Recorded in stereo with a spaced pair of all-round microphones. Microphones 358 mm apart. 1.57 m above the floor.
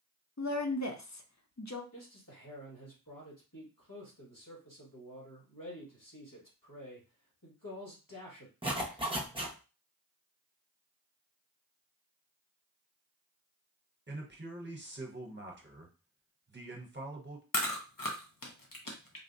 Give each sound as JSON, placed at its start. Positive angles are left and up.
{"t": 0.4, "sound": "a woman speaking", "side_deg": 50, "distance_m": 0.6}
{"t": 1.9, "sound": "a man speaking", "side_deg": 65, "distance_m": 1.7}
{"t": 8.6, "sound": "a zipper", "side_deg": -15, "distance_m": 0.8}
{"t": 14.1, "sound": "a man speaking", "side_deg": -30, "distance_m": 0.9}
{"t": 17.5, "sound": "chewing", "side_deg": 65, "distance_m": 0.8}